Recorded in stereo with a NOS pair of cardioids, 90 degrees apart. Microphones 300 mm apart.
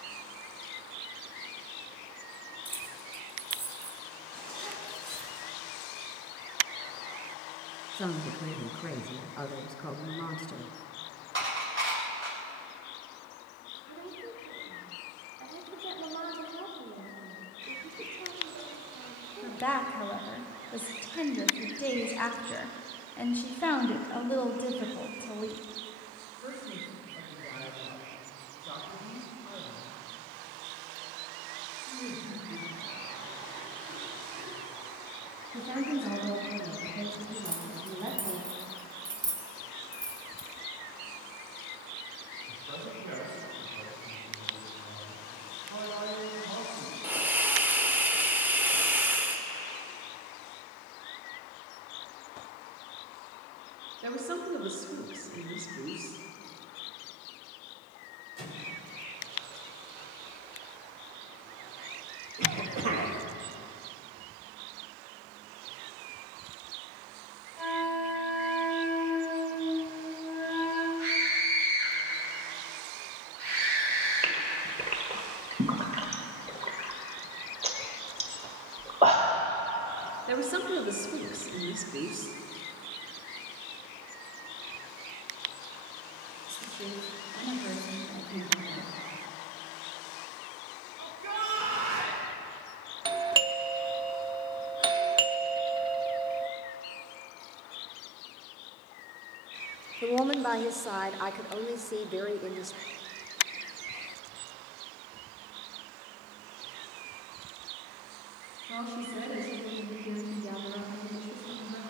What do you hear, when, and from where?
2.6 s keys jangling: 20° right, 3 m
4.3 s a zipper: 30° right, 3.5 m
8.0 s a woman speaking: 5° left, 1.2 m
11.3 s dishes clattering: 45° right, 3.5 m
13.9 s a woman speaking: 40° right, 2.5 m
19.4 s a woman speaking: 5° left, 0.9 m
26.4 s a man speaking: 40° right, 3 m
31.9 s laughter: 70° right, 3.5 m
35.5 s a woman speaking: 20° right, 2.5 m
37.5 s keys jangling: 15° right, 2 m
42.5 s a man speaking: 70° right, 2.5 m
47.0 s a hiss: 5° right, 0.6 m
54.0 s a woman speaking: 40° right, 1.4 m
58.4 s a microwave: 65° right, 4.5 m
62.4 s a cough: 60° right, 1.9 m
67.6 s a flute: 40° right, 4.5 m
71.0 s a scream: 40° right, 4 m
74.2 s a gasp: 20° right, 1.4 m
80.3 s a woman speaking: 40° right, 1.4 m
86.5 s a woman speaking: 45° right, 3 m
91.0 s a shout: 70° right, 1.4 m
93.0 s a doorbell: 15° right, 0.6 m
100.0 s a woman speaking: straight ahead, 0.6 m
108.7 s a woman speaking: 55° right, 3 m